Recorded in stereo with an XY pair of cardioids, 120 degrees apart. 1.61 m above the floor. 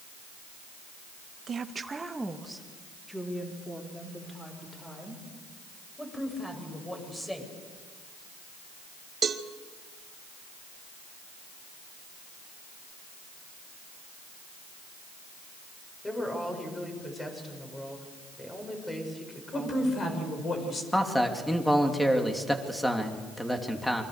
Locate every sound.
1.5 s a woman speaking: 40° right, 1.5 m; by 5.2 s 15° left, 6 m
6.0 s a woman speaking: 10° left, 7.5 m
9.2 s a cowbell: 35° right, 1.6 m
16.0 s a woman speaking: 15° left, 7 m
19.5 s a woman speaking: 40° left, 6.5 m
20.9 s a man speaking: 5° left, 3 m